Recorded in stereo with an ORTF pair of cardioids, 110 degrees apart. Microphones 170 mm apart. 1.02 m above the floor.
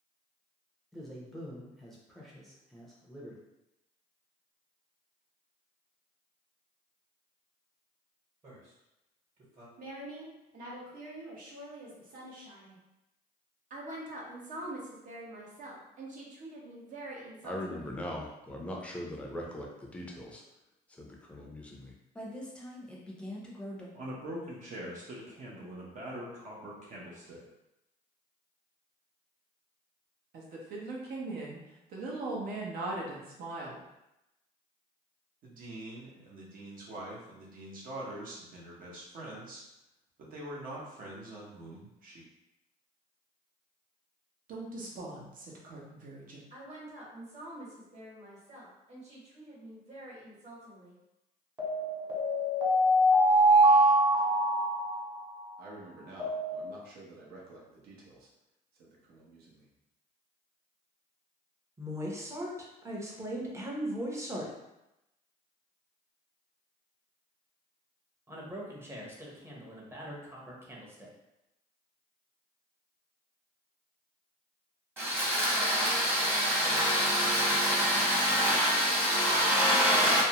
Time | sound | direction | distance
0.9 | a man speaking | straight ahead | 0.6 m
8.4 | a man speaking | 35° right | 1.2 m
9.8 | a woman speaking | 60° right | 1.1 m
13.7 | a woman speaking | 50° right | 0.8 m
17.4 | a man speaking | 5° left | 0.5 m
22.1 | a woman speaking | 5° left | 0.7 m
23.9 | a man speaking | 50° right | 0.6 m
30.3 | a woman speaking | 70° right | 0.8 m
35.4 | a man speaking | 60° right | 0.9 m
44.5 | a woman speaking | 60° right | 0.8 m
46.5 | a woman speaking | 40° right | 1.2 m
51.6 | an alarm | 25° right | 1.2 m
55.6 | a man speaking | 70° right | 0.8 m
61.8 | a woman speaking | 15° right | 0.7 m
68.3 | a man speaking | 15° right | 0.8 m
75.0 | sawing | 15° right | 0.9 m